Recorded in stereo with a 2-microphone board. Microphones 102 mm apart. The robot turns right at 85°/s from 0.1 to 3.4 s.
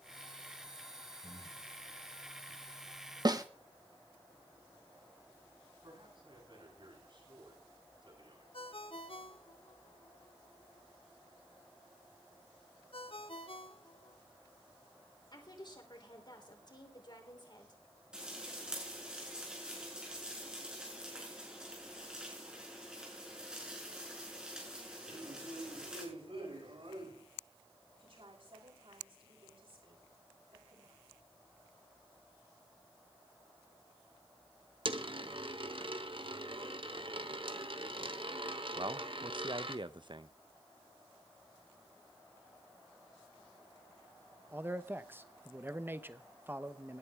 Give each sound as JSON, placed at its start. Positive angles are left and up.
{"t": 1.2, "sound": "breathing", "azimuth_deg": 90, "distance_m": 4.0}
{"t": 3.2, "sound": "a snare drum", "side_deg": -45, "distance_m": 0.9}
{"t": 5.8, "sound": "a man speaking", "side_deg": -55, "distance_m": 10.0}
{"t": 8.5, "sound": "a ringtone", "side_deg": 60, "distance_m": 1.3}
{"t": 15.3, "sound": "a woman speaking", "side_deg": 45, "distance_m": 3.5}
{"t": 18.1, "sound": "frying", "side_deg": -5, "distance_m": 6.0}
{"t": 25.1, "sound": "a man speaking", "side_deg": -65, "distance_m": 6.0}
{"t": 28.0, "sound": "a woman speaking", "side_deg": -70, "distance_m": 4.5}
{"t": 34.9, "sound": "a dropped coin", "side_deg": -60, "distance_m": 1.0}
{"t": 38.8, "sound": "a man speaking", "side_deg": -50, "distance_m": 0.7}
{"t": 44.5, "sound": "a man speaking", "side_deg": -20, "distance_m": 0.8}